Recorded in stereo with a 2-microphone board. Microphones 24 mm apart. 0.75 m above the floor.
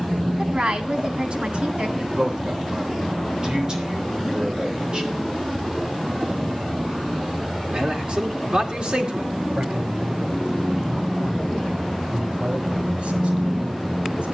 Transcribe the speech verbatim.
Good ride. Was it for twenty, thirty? Both of them. Due to your age. Well, excellent. What do you say to it, Bracken?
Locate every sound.
0.4 s a woman speaking: 60° right (ahead or behind), 1.8 m
2.0 s a man speaking: 40° right (ahead or behind), 3.5 m
7.7 s a man speaking: 50° right (ahead or behind), 2 m
9.6 s a man speaking: 80° right, 3 m